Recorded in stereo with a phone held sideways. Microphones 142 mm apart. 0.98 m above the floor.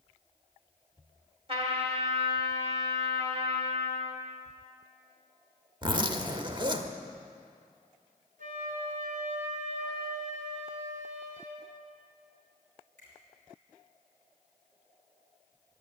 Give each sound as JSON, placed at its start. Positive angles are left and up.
{"t": 1.5, "sound": "a trumpet", "side_deg": -40, "distance_m": 2.0}
{"t": 5.8, "sound": "a zipper", "side_deg": -35, "distance_m": 0.9}
{"t": 8.4, "sound": "a flute", "side_deg": -80, "distance_m": 3.5}
{"t": 13.0, "sound": "a finger snap", "side_deg": -65, "distance_m": 4.5}